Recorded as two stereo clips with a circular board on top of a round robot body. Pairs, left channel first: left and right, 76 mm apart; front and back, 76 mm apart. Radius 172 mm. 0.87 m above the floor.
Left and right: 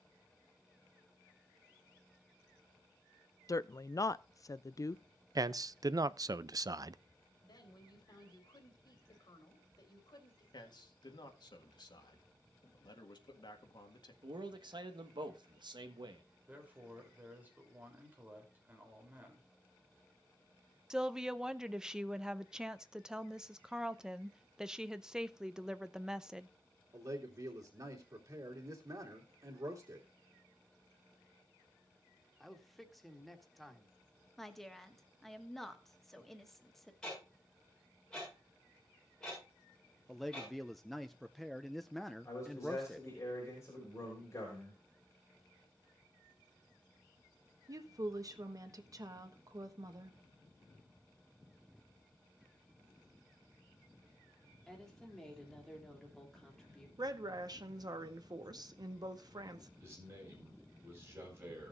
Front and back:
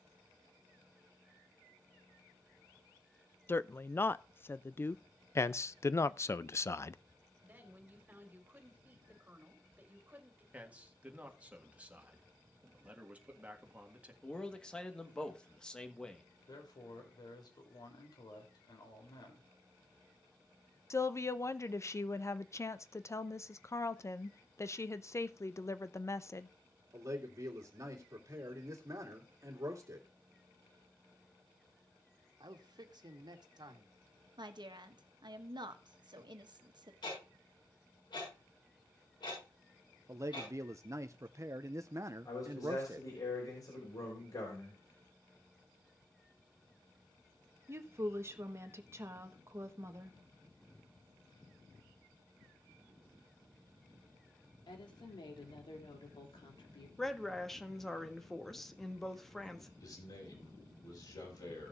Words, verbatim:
Certainly not, said the Duke. Hence did not so decide. Then when you found you couldn't eat the kernel, that you couldn't... Hence did not so decide. And the letter was put back upon the table. The world excited them both in the same way. Therefore there is but one intellect in all men. Sylvia wondered if she would have a chance to tell Missus Carleton that she had safely delivered the message. A leg of veal is nice prepared in this manner and roasted. I'll fix him next time. My dear aunt, I am not so innocent. A leg of veal is nice prepared in this manner I was and possessed roasted. With the arrogance of a grown governor. You foolish romantic child, quoth mother. Edison made another notable contribution. Bread rations are in force in both France. His name was Javert.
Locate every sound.
3.5 s a woman speaking: 55° left, 0.5 m
5.3 s a man speaking: 50° right, 0.5 m
7.4 s a woman speaking: 115° left, 3 m
10.5 s a man speaking: 110° left, 1.8 m
14.2 s a man speaking: 80° right, 1.6 m
16.5 s a man speaking: 25° right, 3.5 m
20.9 s a woman speaking: 15° right, 0.8 m
26.9 s a man speaking: 130° right, 2.5 m
32.4 s a man speaking: straight behind, 1.7 m
34.4 s a woman speaking: 175° left, 1.5 m
37.0 s ticking: 5° left, 7.5 m
40.1 s a man speaking: straight behind, 0.7 m
42.2 s a man speaking: 35° left, 4.5 m
47.7 s a woman speaking: 130° right, 1.4 m
54.7 s a woman speaking: 5° left, 3 m
57.0 s a woman speaking: 85° right, 1.4 m
59.8 s a man speaking: 30° right, 5.5 m